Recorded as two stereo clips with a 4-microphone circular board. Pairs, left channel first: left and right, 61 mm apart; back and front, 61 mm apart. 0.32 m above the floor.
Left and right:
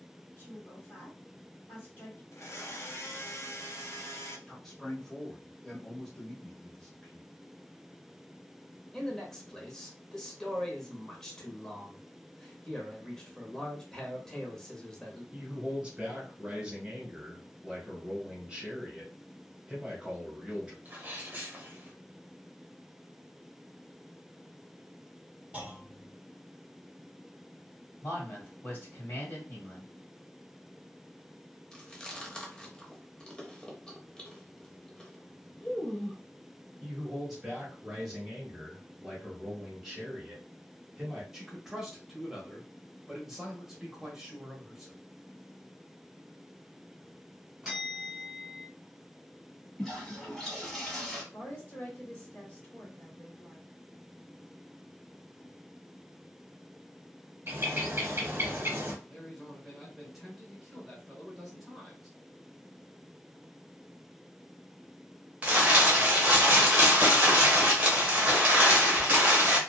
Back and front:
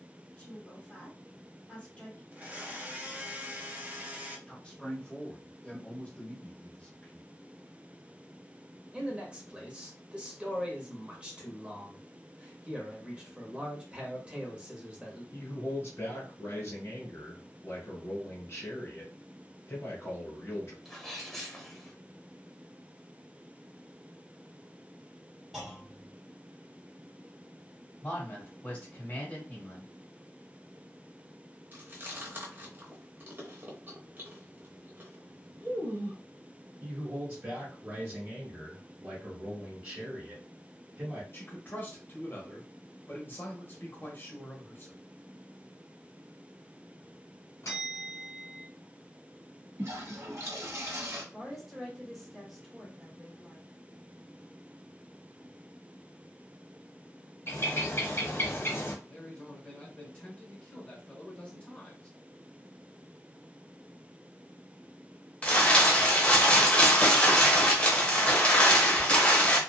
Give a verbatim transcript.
Two oh five. How's it driving? Top sprang forward, then almost immediately disappeared. In the next place, this story is much too long. Here I reached for a large pair of tailor scissors that... He who holds back rising anger, like a rolling chariot, him I call a real... Monmouth was to command in England. Ooh. He who holds back rising anger, like a rolling chariot, him I... She could trust to another, but in silence be quite sure of herself. Boris directed his steps toward that red light. Larry don't admit I've been tempted to kill that fellow a dozen times.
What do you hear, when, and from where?
0.4 s a woman speaking: 125° left, 1.8 m
2.3 s a blender: 65° left, 0.6 m
4.5 s a man speaking: 160° left, 1.1 m
8.9 s a man speaking: 30° left, 0.8 m
15.3 s a man speaking: 160° right, 1.8 m
20.9 s a sneeze: 95° right, 1.1 m
25.5 s a clunk: 75° right, 1.5 m
28.0 s a man speaking: 135° left, 1.8 m
31.7 s chewing: 25° left, 0.8 m
36.8 s a man speaking: 10° right, 1.1 m
41.3 s a man speaking: 170° right, 1.0 m
47.6 s a bell: 170° right, 1.8 m
49.8 s a toilet flushing: 10° left, 1.2 m
51.3 s a woman speaking: 85° left, 1.2 m
57.5 s a bird: 135° right, 0.8 m
59.0 s a man speaking: 170° right, 0.8 m
65.4 s crumpling: 130° right, 1.0 m